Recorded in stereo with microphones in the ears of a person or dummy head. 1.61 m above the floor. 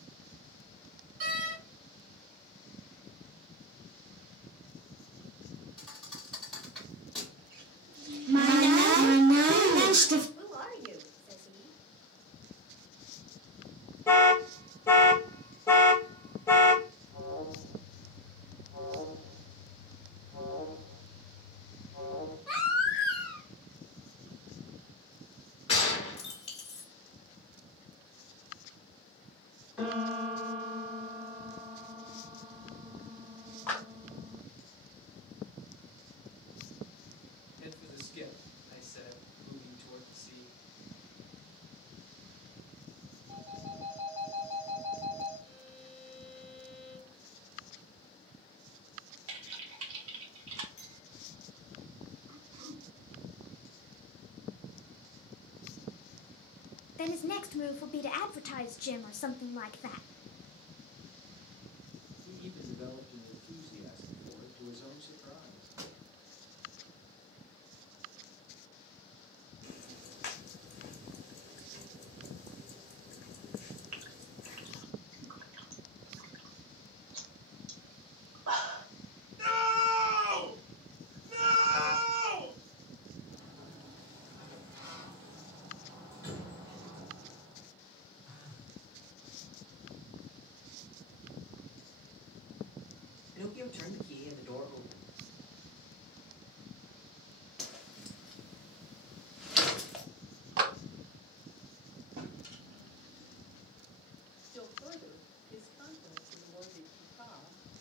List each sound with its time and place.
1.2 s a door slam: 55° right (ahead or behind), 2 m
5.8 s a thud: 5° left (ahead or behind), 1.7 m
7.4 s a cupboard door: 50° right (ahead or behind), 0.6 m
10.4 s a woman speaking: 10° left (ahead or behind), 3 m
14.1 s an alarm: 10° left (ahead or behind), 0.6 m
17.1 s an alarm: 45° left (ahead or behind), 1.5 m
22.5 s a baby crying: centre (ahead or behind), 3 m
25.7 s a gunshot: 35° left (ahead or behind), 0.9 m
29.8 s a piano: centre (ahead or behind), 2 m
33.7 s a clap: 10° left (ahead or behind), 2 m
37.6 s a man speaking: 45° left (ahead or behind), 1.3 m
43.3 s a phone ringing: 15° right (ahead or behind), 1.6 m
45.4 s a violin: 25° left (ahead or behind), 3 m
49.3 s typing on a keyboard: 75° right (ahead or behind), 1.0 m
50.8 s a clink: 35° left (ahead or behind), 2.5 m
52.3 s throat clearing: 20° right (ahead or behind), 1.8 m
57.0 s a woman speaking: 50° left (ahead or behind), 0.6 m
62.2 s a man speaking: centre (ahead or behind), 3 m
65.8 s a pop: 10° right (ahead or behind), 0.9 m
69.6 s ticking: 55° left (ahead or behind), 1.0 m
73.9 s a gasp: 80° right, 1.3 m
79.4 s a scream: 30° right (ahead or behind), 1.6 m
83.3 s a sliding door: 10° right (ahead or behind), 2.5 m
88.2 s a phone buzzing: 10° right (ahead or behind), 3 m
93.3 s a man speaking: 10° left (ahead or behind), 2.5 m
97.6 s a whoosh: centre (ahead or behind), 0.8 m
100.6 s a clap: 50° right (ahead or behind), 0.9 m
102.2 s a drawer: 45° right (ahead or behind), 1.7 m
104.5 s a woman speaking: centre (ahead or behind), 1.9 m